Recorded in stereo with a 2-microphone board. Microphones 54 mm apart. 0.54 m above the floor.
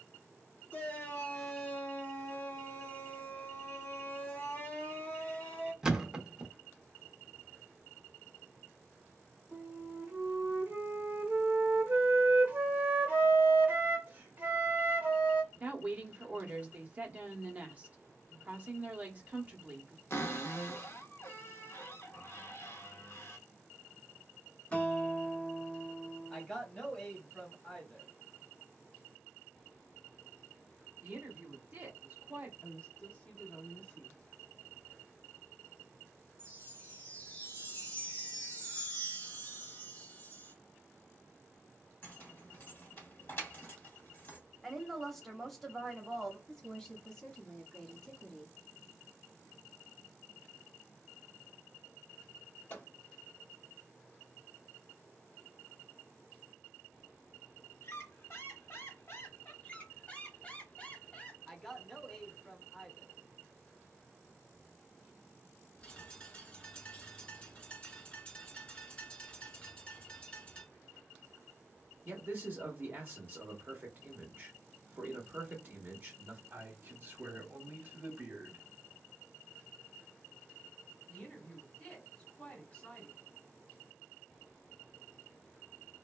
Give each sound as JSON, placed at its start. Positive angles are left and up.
{"t": 0.7, "sound": "a shout", "side_deg": 35, "distance_m": 1.0}
{"t": 5.8, "sound": "a thud", "side_deg": -10, "distance_m": 0.5}
{"t": 9.5, "sound": "a flute", "side_deg": -35, "distance_m": 0.9}
{"t": 15.5, "sound": "a woman speaking", "side_deg": -30, "distance_m": 0.7}
{"t": 20.1, "sound": "a cupboard door", "side_deg": 50, "distance_m": 0.6}
{"t": 24.7, "sound": "a guitar", "side_deg": 25, "distance_m": 0.7}
{"t": 26.3, "sound": "a man speaking", "side_deg": 15, "distance_m": 0.9}
{"t": 31.0, "sound": "a woman speaking", "side_deg": -40, "distance_m": 0.9}
{"t": 32.6, "sound": "a woman speaking", "side_deg": 30, "distance_m": 0.7}
{"t": 36.4, "sound": "a chime", "side_deg": 40, "distance_m": 1.6}
{"t": 42.0, "sound": "keys jangling", "side_deg": 40, "distance_m": 1.4}
{"t": 44.6, "sound": "a woman speaking", "side_deg": 5, "distance_m": 0.9}
{"t": 46.5, "sound": "a woman speaking", "side_deg": 10, "distance_m": 1.2}
{"t": 52.7, "sound": "a microwave", "side_deg": 40, "distance_m": 1.1}
{"t": 57.8, "sound": "a squeak", "side_deg": 55, "distance_m": 1.2}
{"t": 59.6, "sound": "a squeak", "side_deg": 25, "distance_m": 0.6}
{"t": 61.5, "sound": "a man speaking", "side_deg": 5, "distance_m": 0.7}
{"t": 65.8, "sound": "a bird", "side_deg": 20, "distance_m": 1.1}
{"t": 72.0, "sound": "a man speaking", "side_deg": -35, "distance_m": 0.8}
{"t": 76.5, "sound": "a man speaking", "side_deg": -35, "distance_m": 1.1}
{"t": 81.1, "sound": "a woman speaking", "side_deg": 25, "distance_m": 1.7}